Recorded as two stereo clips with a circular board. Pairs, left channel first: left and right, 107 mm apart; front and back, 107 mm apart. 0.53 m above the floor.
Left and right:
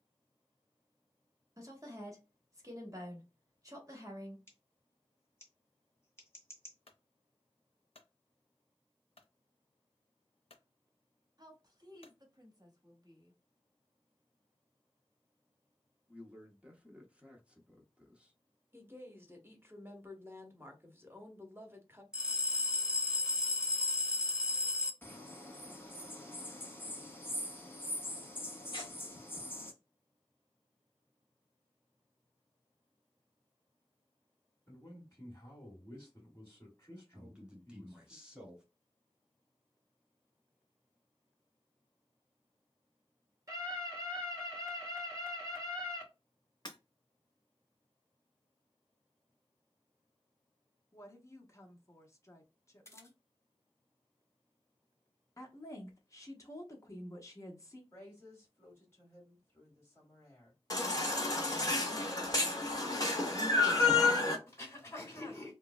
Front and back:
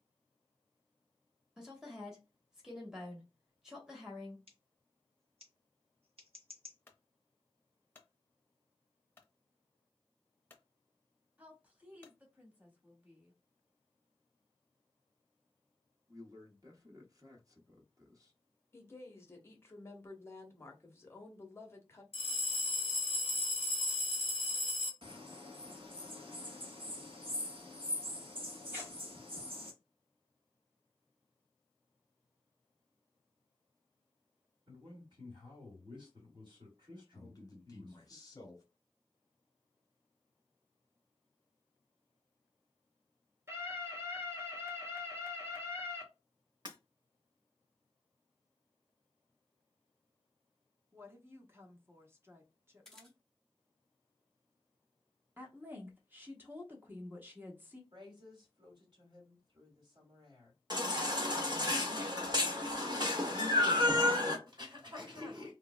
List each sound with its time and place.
1.6 s a woman speaking: 100° right, 0.8 m
4.5 s scissors: 155° left, 0.9 m
6.9 s a clunk: 70° left, 0.7 m
11.4 s a woman speaking: 110° right, 0.9 m
16.1 s a man speaking: 160° right, 0.7 m
18.7 s a woman speaking: 40° right, 0.7 m
22.1 s a bell: 5° right, 0.6 m
25.0 s a bird: 160° left, 0.8 m
28.7 s tearing paper: 110° left, 1.6 m
34.7 s a man speaking: 155° left, 1.7 m
37.1 s a man speaking: 15° right, 1.0 m
43.5 s a scream: 130° right, 1.6 m
46.6 s breaking glass: 135° left, 0.8 m
50.9 s a woman speaking: 130° left, 0.7 m
52.9 s a camera shutter: 80° left, 0.7 m
55.4 s a woman speaking: 120° left, 0.8 m
57.9 s a woman speaking: 150° left, 1.7 m
60.7 s a baby crying: 140° left, 0.8 m
64.5 s throat clearing: 145° left, 1.8 m